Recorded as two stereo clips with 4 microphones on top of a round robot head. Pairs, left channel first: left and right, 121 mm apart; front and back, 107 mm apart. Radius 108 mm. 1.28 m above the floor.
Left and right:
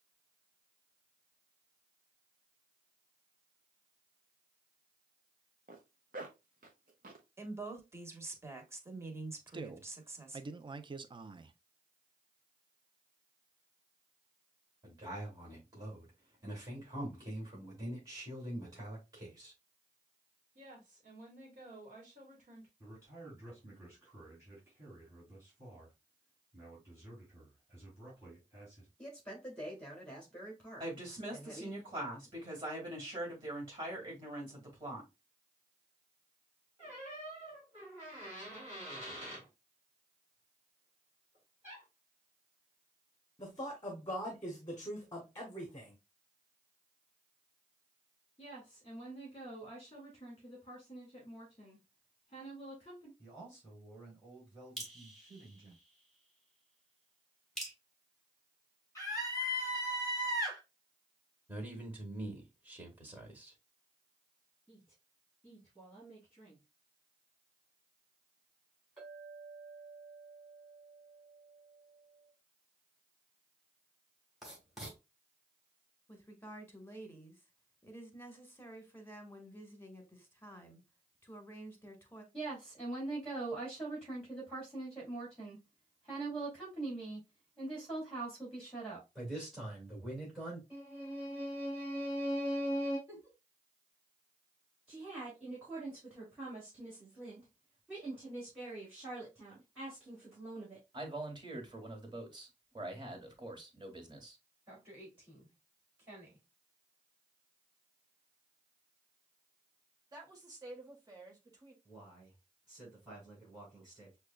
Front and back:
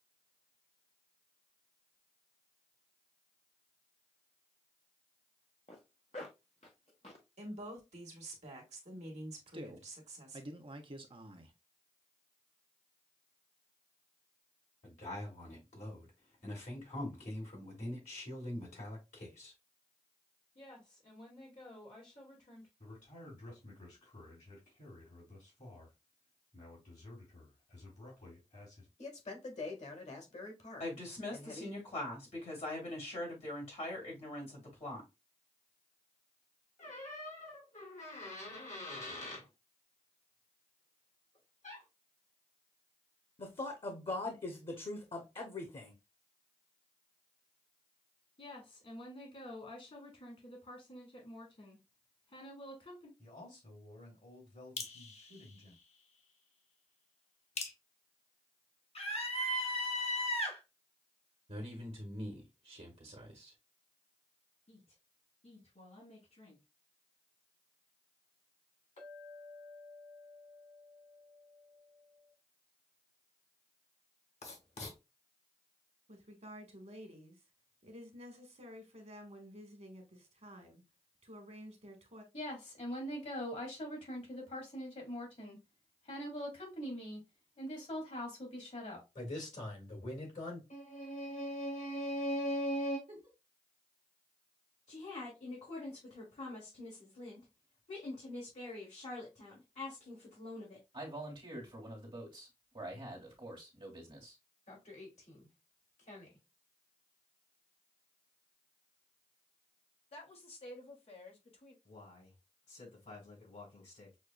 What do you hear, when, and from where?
5.7 s a zipper: 55° right, 0.5 m
7.4 s a woman speaking: 160° right, 1.2 m
9.5 s a man speaking: 140° right, 0.6 m
14.8 s a man speaking: 25° right, 1.9 m
20.6 s a woman speaking: 45° right, 1.3 m
22.8 s a man speaking: 20° right, 3 m
29.0 s a man speaking: 10° left, 1.6 m
30.8 s a woman speaking: 25° right, 2 m
36.8 s a squeak: 15° right, 2 m
43.4 s a man speaking: 30° left, 0.8 m
48.4 s a woman speaking: 25° left, 1.6 m
53.2 s a man speaking: straight ahead, 3 m
54.8 s dripping: straight ahead, 1.1 m
59.0 s a scream: 20° left, 3 m
61.5 s a man speaking: 160° right, 1.3 m
64.7 s a woman speaking: 15° left, 3 m
69.0 s a clink: 5° left, 3 m
74.4 s writing: straight ahead, 1.5 m
76.1 s a woman speaking: 160° left, 1.3 m
82.3 s a woman speaking: 5° left, 2.5 m
89.2 s a man speaking: 5° right, 1.9 m
90.7 s a violin: 5° right, 3.5 m
93.1 s a giggle: 150° right, 1.3 m
94.9 s a woman speaking: 10° right, 1.7 m
100.9 s a man speaking: 140° right, 1.4 m
104.7 s a woman speaking: 15° right, 2.5 m
110.1 s a woman speaking: 30° right, 1.2 m
111.8 s a man speaking: straight ahead, 3.5 m